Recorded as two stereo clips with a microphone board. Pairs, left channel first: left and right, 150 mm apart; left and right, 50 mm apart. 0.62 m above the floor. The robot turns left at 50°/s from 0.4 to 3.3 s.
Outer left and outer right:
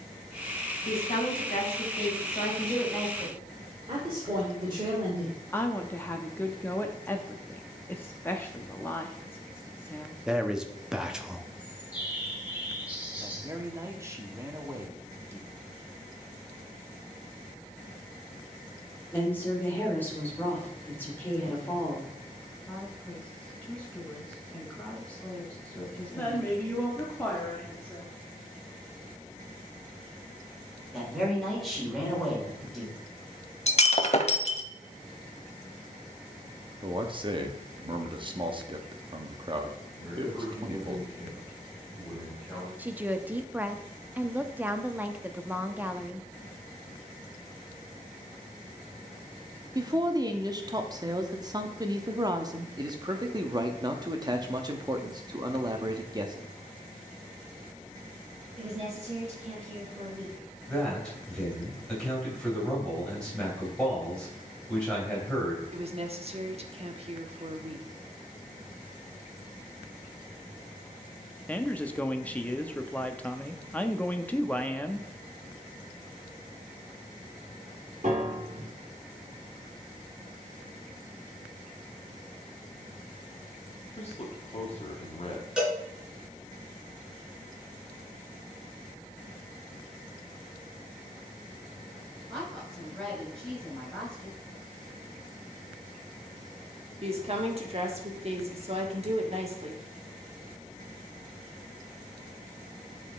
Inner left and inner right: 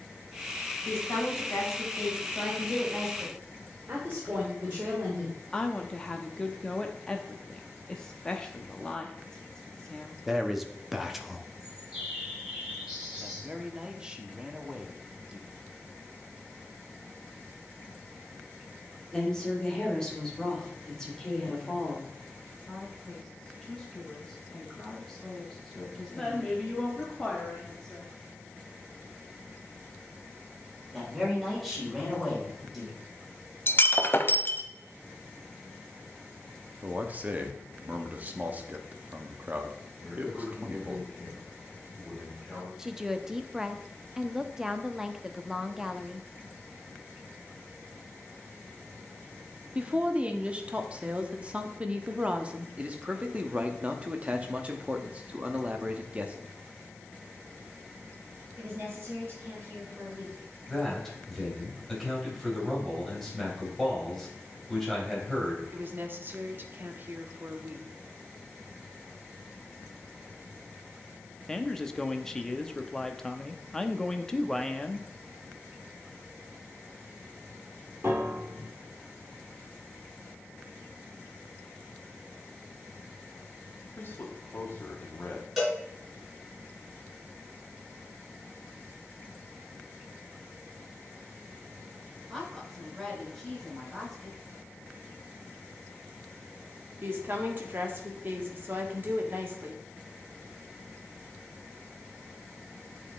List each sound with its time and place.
0.8 s a woman speaking: 100° left, 3.5 m; by 3.4 s 25° right, 3.5 m
3.9 s a woman speaking: 35° right (ahead or behind), 1.6 m
5.5 s a woman speaking: 15° left (ahead or behind), 0.6 m
10.3 s a man speaking: 5° right (ahead or behind), 0.7 m
11.6 s a bird: 10° right (ahead or behind), 2.5 m
13.2 s a man speaking: 20° right (ahead or behind), 1.0 m
19.1 s a woman speaking: 15° left (ahead or behind), 2.5 m
22.7 s a woman speaking: 5° left (ahead or behind), 3.5 m
26.1 s a woman speaking: 10° left (ahead or behind), 1.3 m
30.9 s a man speaking: centre (ahead or behind), 2.5 m
33.7 s breaking glass: 45° left (ahead or behind), 0.6 m
36.8 s a man speaking: 35° right (ahead or behind), 0.8 m
40.0 s a man speaking: 5° right (ahead or behind), 2.5 m
42.8 s a woman speaking: 10° right (ahead or behind), 0.5 m
49.8 s a woman speaking: 25° right (ahead or behind), 0.8 m
52.8 s a man speaking: 30° right (ahead or behind), 0.7 m
58.5 s a woman speaking: 50° right (ahead or behind), 3.5 m
60.7 s a man speaking: 5° left (ahead or behind), 3.5 m
65.7 s a woman speaking: 45° right (ahead or behind), 0.9 m
71.5 s a man speaking: 10° left (ahead or behind), 0.5 m
78.0 s a piano: 55° right (ahead or behind), 1.8 m
84.0 s a man speaking: 40° left (ahead or behind), 1.1 m
85.6 s a cowbell: 5° right (ahead or behind), 4 m
92.3 s a woman speaking: 5° left (ahead or behind), 4 m
97.0 s a woman speaking: 45° right (ahead or behind), 1.4 m